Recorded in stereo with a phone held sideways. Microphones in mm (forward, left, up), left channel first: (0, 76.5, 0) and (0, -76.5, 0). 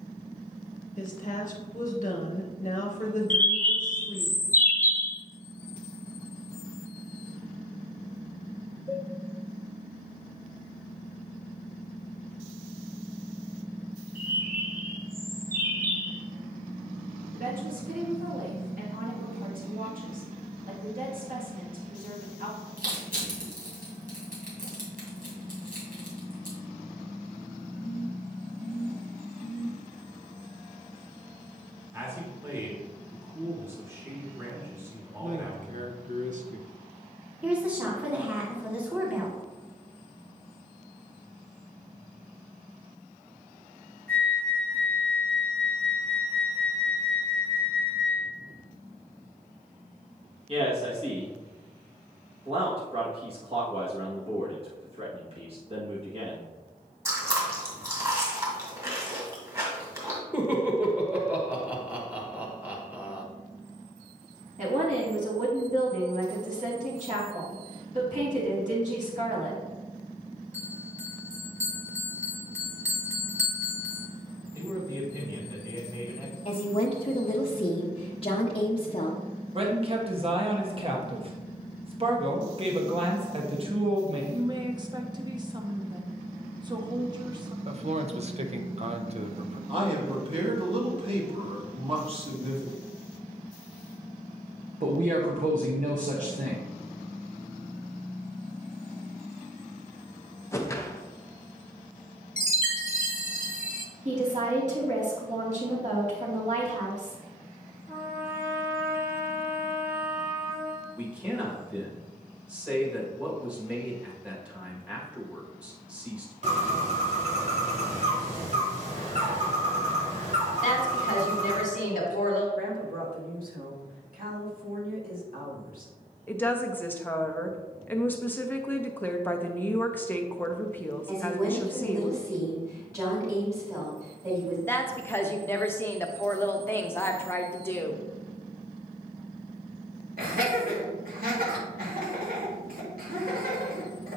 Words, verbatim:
His task was done, now for the dreamless sleep. The bench was fitted with a lathe, and on it were cards and watches, like the dead specimens preserved in alcohol. As he played, the coolness of shaded branches seemed all around him. Characteristic. Here's the shop for the hat and for the sword belt. Yes, I see. Blount brought a piece clockwise around the board and took the threatening piece, then moved again. At one end was a wooden building like a dissenting chapel, but painted in dingy scarlet. They were of the opinion that they had made an exit. As he went through the little scene, John Ames felt. Breton kept his eye on his captive. Spargo gave a glance at the two old men. You may expect to be summoned then, so hold yourself. Uh, Florence was sticking on to the purpose. I have prepared a little paper of much significance. But we are proposing no such thing. He decided to risk launching a boat from the lighthouse. We cannot, then, say that what was made at that time afterwards ceased. That's because you've never seen the poor little... Grandpa brought the news home. California is ours. It does exist, however, and was specifically declared by the New York State Court of Appeals as, as we shall see. Little scene, John Ames felt that he was... That's because you've never seen the poor little things I've tried to do.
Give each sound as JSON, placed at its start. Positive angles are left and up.
{"t": 1.0, "sound": "a woman speaking", "side_deg": 55, "distance_m": 1.3}
{"t": 3.3, "sound": "a bird", "side_deg": 55, "distance_m": 0.5}
{"t": 8.9, "sound": "a cowbell", "side_deg": -35, "distance_m": 3.0}
{"t": 14.2, "sound": "a bird", "side_deg": -75, "distance_m": 1.4}
{"t": 17.3, "sound": "a woman speaking", "side_deg": -65, "distance_m": 2.0}
{"t": 22.8, "sound": "crushing", "side_deg": -65, "distance_m": 2.5}
{"t": 27.8, "sound": "a phone buzzing", "side_deg": -60, "distance_m": 1.9}
{"t": 31.9, "sound": "a man speaking", "side_deg": -15, "distance_m": 1.6}
{"t": 35.2, "sound": "a man speaking", "side_deg": -55, "distance_m": 1.0}
{"t": 37.4, "sound": "a woman speaking", "side_deg": -20, "distance_m": 1.6}
{"t": 44.1, "sound": "a flute", "side_deg": -75, "distance_m": 2.5}
{"t": 50.5, "sound": "a man speaking", "side_deg": -40, "distance_m": 1.5}
{"t": 57.0, "sound": "chewing", "side_deg": -20, "distance_m": 1.8}
{"t": 60.3, "sound": "laughter", "side_deg": -10, "distance_m": 1.3}
{"t": 64.6, "sound": "a woman speaking", "side_deg": -50, "distance_m": 2.5}
{"t": 70.5, "sound": "a bell", "side_deg": 15, "distance_m": 1.3}
{"t": 74.5, "sound": "a man speaking", "side_deg": -20, "distance_m": 2.5}
{"t": 76.5, "sound": "a woman speaking", "side_deg": 40, "distance_m": 0.8}
{"t": 79.5, "sound": "a man speaking", "side_deg": -40, "distance_m": 1.1}
{"t": 84.3, "sound": "a woman speaking", "side_deg": -30, "distance_m": 1.1}
{"t": 87.7, "sound": "a man speaking", "side_deg": -45, "distance_m": 0.7}
{"t": 89.7, "sound": "a man speaking", "side_deg": -40, "distance_m": 1.6}
{"t": 94.8, "sound": "a man speaking", "side_deg": -55, "distance_m": 0.8}
{"t": 100.5, "sound": "a whoosh", "side_deg": 20, "distance_m": 0.6}
{"t": 102.4, "sound": "a chime", "side_deg": 60, "distance_m": 1.3}
{"t": 104.0, "sound": "a woman speaking", "side_deg": -50, "distance_m": 2.5}
{"t": 107.9, "sound": "a trumpet", "side_deg": -80, "distance_m": 3.0}
{"t": 111.0, "sound": "a man speaking", "side_deg": -10, "distance_m": 1.6}
{"t": 116.4, "sound": "a bird", "side_deg": -50, "distance_m": 1.5}
{"t": 120.6, "sound": "a woman speaking", "side_deg": 65, "distance_m": 1.2}
{"t": 122.5, "sound": "a woman speaking", "side_deg": -65, "distance_m": 2.0}
{"t": 126.3, "sound": "a woman speaking", "side_deg": 10, "distance_m": 0.7}
{"t": 131.1, "sound": "a woman speaking", "side_deg": -20, "distance_m": 3.0}
{"t": 134.7, "sound": "a woman speaking", "side_deg": 15, "distance_m": 0.8}
{"t": 140.2, "sound": "laughter", "side_deg": -70, "distance_m": 1.9}